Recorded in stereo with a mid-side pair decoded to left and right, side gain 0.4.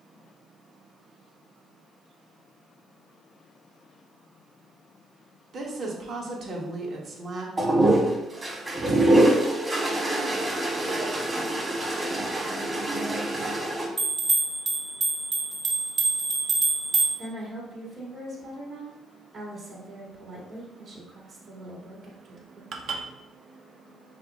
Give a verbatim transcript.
This is positively its last. Then I hope your finger is better now, Alice said very politely as she crossed the little brook after the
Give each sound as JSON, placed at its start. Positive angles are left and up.
{"t": 5.5, "sound": "a woman speaking", "azimuth_deg": -55, "distance_m": 1.4}
{"t": 7.6, "sound": "a toilet flushing", "azimuth_deg": -25, "distance_m": 1.2}
{"t": 14.0, "sound": "a bell", "azimuth_deg": -45, "distance_m": 1.0}
{"t": 17.2, "sound": "a woman speaking", "azimuth_deg": -55, "distance_m": 1.8}
{"t": 22.7, "sound": "dishes clattering", "azimuth_deg": -60, "distance_m": 0.6}